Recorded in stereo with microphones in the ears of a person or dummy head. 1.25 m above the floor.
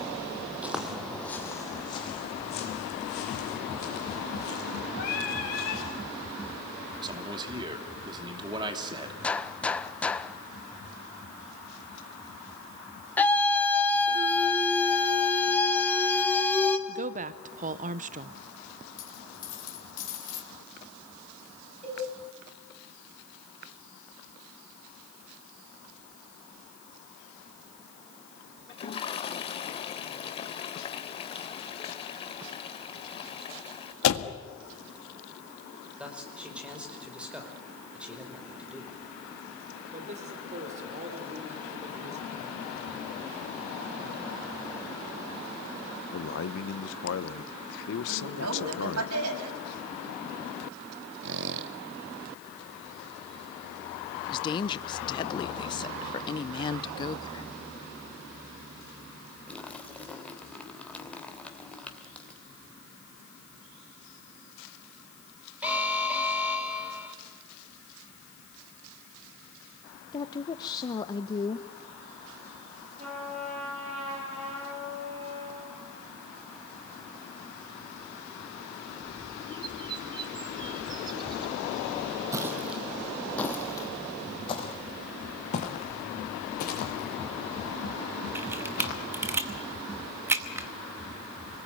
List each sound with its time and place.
0.6 s footsteps: 5° right (ahead or behind), 2.5 m; by 5.9 s 60° left (ahead or behind), 8 m
5.0 s singing: 55° left (ahead or behind), 7.5 m
7.0 s a man speaking: 20° right (ahead or behind), 2.5 m
9.2 s a gunshot: 5° left (ahead or behind), 0.7 m
13.2 s a scream: 15° left (ahead or behind), 3 m
16.9 s a woman speaking: 45° right (ahead or behind), 0.7 m
19.0 s a dropped coin: 40° left (ahead or behind), 3 m
21.8 s a cowbell: 30° right (ahead or behind), 9 m
28.7 s a toilet flushing: 25° left (ahead or behind), 1.5 m
34.0 s a door slam: 75° left (ahead or behind), 1.8 m
36.0 s a man speaking: 5° right (ahead or behind), 5.5 m
39.9 s a man speaking: 35° right (ahead or behind), 4.5 m
46.1 s a man speaking: 65° left (ahead or behind), 1.0 m
48.0 s a woman speaking: 90° right, 6.5 m
51.2 s a squeak: 60° right (ahead or behind), 1.7 m
54.3 s a woman speaking: 25° left (ahead or behind), 0.7 m
59.5 s a splash: 5° left (ahead or behind), 2.5 m
65.6 s an alarm: 10° right (ahead or behind), 4.5 m
70.1 s a woman speaking: 25° left (ahead or behind), 0.9 m
73.0 s a trumpet: 30° right (ahead or behind), 9.5 m
79.0 s a bird: 20° right (ahead or behind), 1.3 m
82.3 s footsteps: 15° right (ahead or behind), 2.5 m; by 89.0 s 60° left (ahead or behind), 8 m
88.3 s a camera shutter: 15° right (ahead or behind), 0.8 m